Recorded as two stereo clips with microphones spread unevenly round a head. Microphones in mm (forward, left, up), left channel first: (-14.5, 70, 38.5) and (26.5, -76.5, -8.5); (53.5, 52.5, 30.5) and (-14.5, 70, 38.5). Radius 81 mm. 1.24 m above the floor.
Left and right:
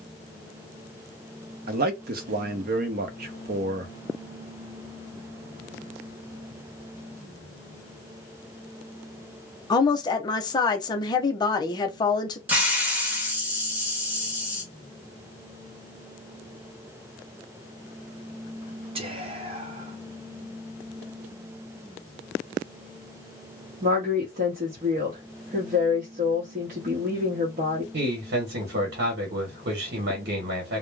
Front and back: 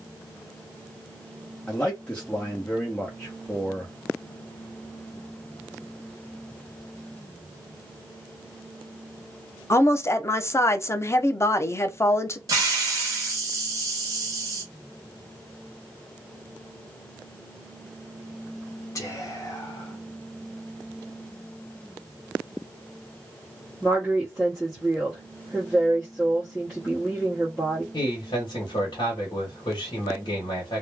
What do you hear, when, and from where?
1.7 s a man speaking: 90° right, 0.6 m
9.7 s a woman speaking: 35° left, 0.6 m
12.5 s a hiss: 170° right, 0.8 m
18.9 s whispering: 45° right, 0.7 m
23.8 s a woman speaking: 100° right, 0.9 m
27.9 s a man speaking: 55° right, 1.0 m